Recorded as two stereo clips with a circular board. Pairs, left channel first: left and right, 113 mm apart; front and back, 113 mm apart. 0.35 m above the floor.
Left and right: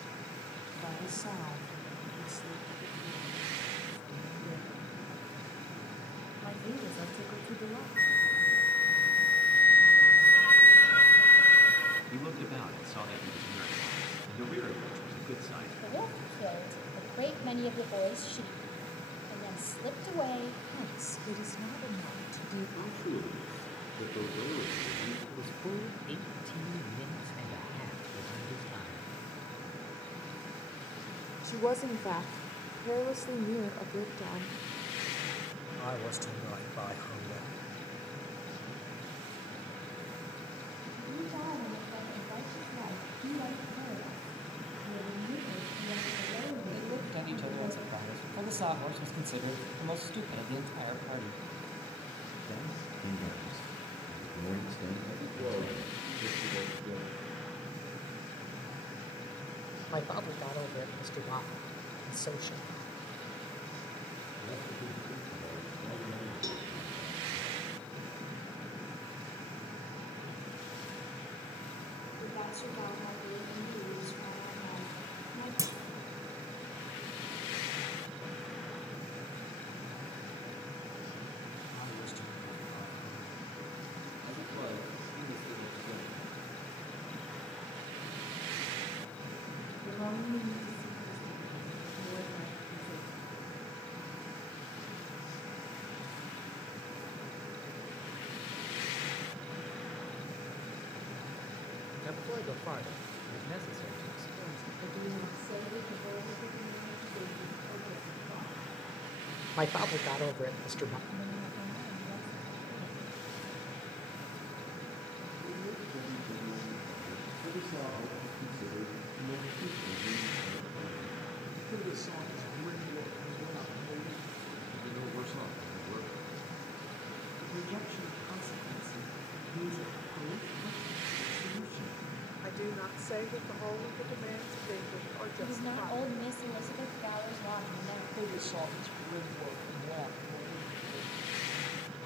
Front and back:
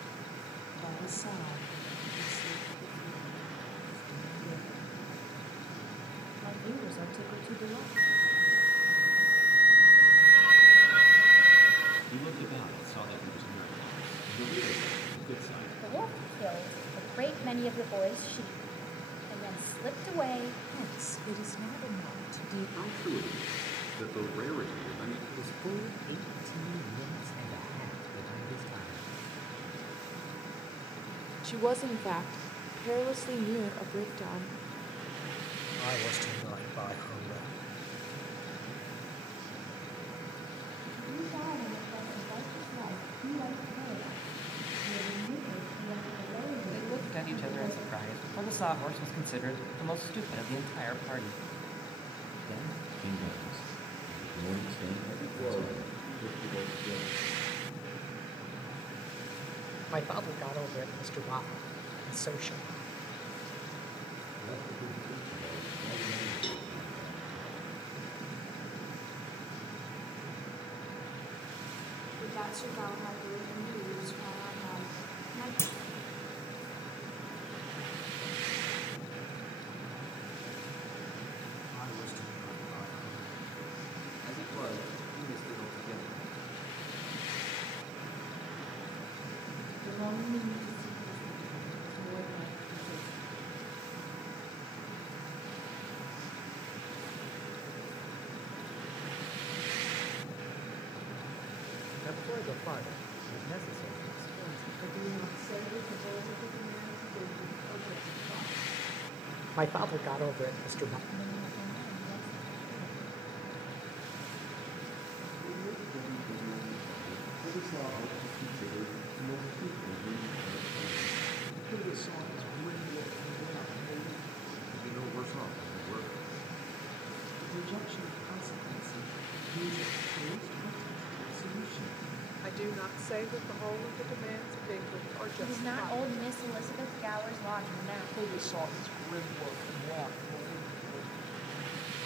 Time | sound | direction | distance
0.8 | a woman speaking | 15° left | 3 m
6.4 | a woman speaking | 160° left | 2 m
8.0 | a flute | 130° left | 1.2 m
12.1 | a man speaking | 5° right | 4 m
15.8 | a woman speaking | 75° left | 1.9 m
20.7 | a woman speaking | 45° left | 1.5 m
22.8 | a man speaking | 85° left | 4 m
25.3 | a man speaking | 160° left | 1.2 m
31.4 | a woman speaking | 80° left | 0.9 m
35.8 | a man speaking | 40° left | 1.2 m
41.0 | a woman speaking | 135° right | 3.5 m
46.7 | a man speaking | 75° right | 2 m
52.5 | a man speaking | 150° left | 6.5 m
55.0 | a man speaking | 80° right | 7 m
59.9 | a man speaking | 80° left | 1.7 m
64.4 | a man speaking | 145° left | 6.5 m
66.4 | a cowbell | 35° right | 3 m
72.2 | a woman speaking | 90° left | 4 m
75.6 | a clunk | 50° right | 1.8 m
81.7 | a man speaking | 75° left | 3 m
84.2 | a man speaking | 85° right | 4.5 m
89.8 | a woman speaking | 155° left | 5.5 m
102.0 | a man speaking | 10° right | 1.1 m
104.8 | a woman speaking | 125° right | 6 m
109.5 | a man speaking | 170° left | 1.2 m
111.1 | a woman speaking | 25° right | 1.9 m
115.4 | a man speaking | 130° right | 5.5 m
121.7 | a woman speaking | 35° right | 4 m
124.7 | a man speaking | 115° right | 3 m
127.4 | a man speaking | 155° right | 3.5 m
132.4 | a woman speaking | 75° left | 0.9 m
135.4 | a woman speaking | 100° left | 2 m
138.2 | a woman speaking | 100° right | 1.8 m